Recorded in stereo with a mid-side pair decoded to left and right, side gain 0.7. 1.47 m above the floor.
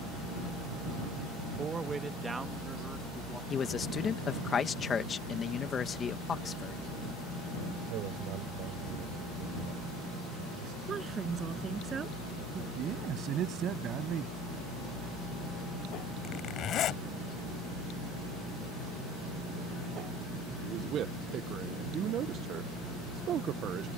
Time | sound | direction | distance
1.6 | a man speaking | 30° right | ?
3.5 | a man speaking | 30° left | ?
7.9 | a man speaking | 60° right | ?
10.9 | a woman speaking | 30° right | ?
12.7 | a man speaking | 50° right | ?
16.2 | a zipper | 45° left | ?
20.6 | a man speaking | 45° right | ?